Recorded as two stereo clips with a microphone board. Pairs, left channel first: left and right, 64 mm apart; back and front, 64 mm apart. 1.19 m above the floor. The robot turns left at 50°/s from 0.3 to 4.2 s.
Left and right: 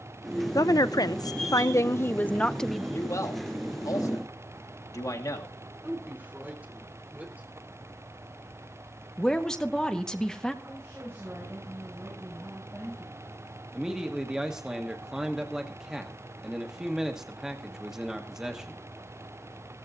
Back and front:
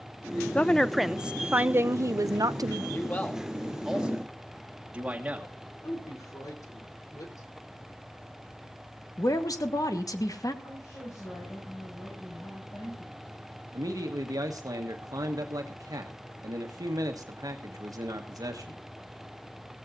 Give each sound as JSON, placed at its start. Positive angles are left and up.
{"t": 0.6, "sound": "a woman speaking", "azimuth_deg": 110, "distance_m": 0.5}
{"t": 2.9, "sound": "a man speaking", "azimuth_deg": 135, "distance_m": 1.7}
{"t": 5.8, "sound": "a woman speaking", "azimuth_deg": -155, "distance_m": 3.5}
{"t": 9.2, "sound": "a woman speaking", "azimuth_deg": 170, "distance_m": 1.3}
{"t": 10.6, "sound": "a woman speaking", "azimuth_deg": -145, "distance_m": 6.5}
{"t": 13.7, "sound": "a man speaking", "azimuth_deg": -10, "distance_m": 1.3}